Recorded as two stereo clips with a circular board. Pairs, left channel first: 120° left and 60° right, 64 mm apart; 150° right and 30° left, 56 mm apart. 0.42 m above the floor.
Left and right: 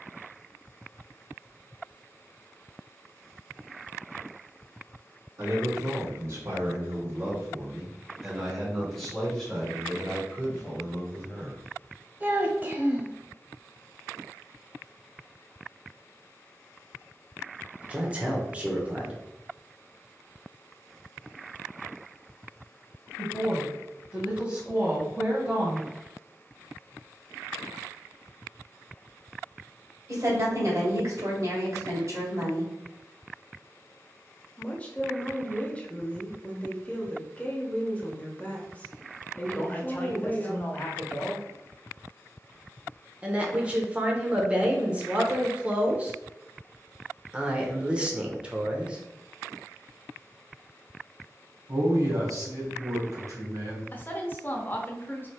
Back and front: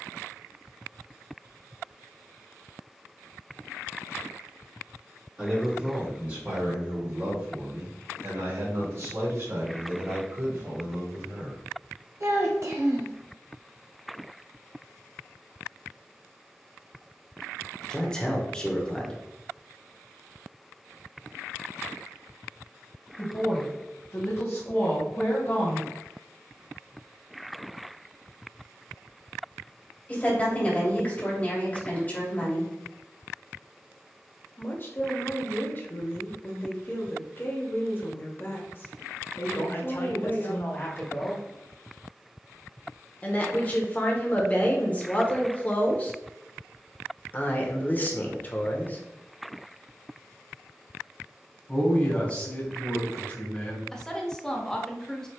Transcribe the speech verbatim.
I never thought of inspiring her with love for me, and I had not the slightest idea that I could fall in love with her. I can't tell, she replied. The boy, the little squaw, where gone? He said nothing of any extraordinary expenditure of money. Much they'll know naturally when they feel the gay wings on their backs. They don't I tell you that soon I'll have to go? And that we should find him a babe in swaddling clothes? I am listening, Torres. Oh yes, it would, countryman. A sudden slump often proves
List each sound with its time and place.
5.4 s a man speaking: 40° right, 1.9 m; by 11.6 s 60° left, 3 m
12.2 s a child speaking: 5° left, 1.2 m
17.8 s a man speaking: 90° right, 1.0 m
23.2 s a woman speaking: 120° right, 1.8 m
30.1 s a woman speaking: 90° right, 2 m
34.6 s a woman speaking: straight behind, 1.0 m
39.5 s a man speaking: 175° left, 1.0 m
43.2 s a woman speaking: 110° right, 0.9 m
47.3 s a man speaking: 120° right, 0.9 m
51.7 s a man speaking: 80° right, 2 m
53.9 s a woman speaking: 140° left, 0.9 m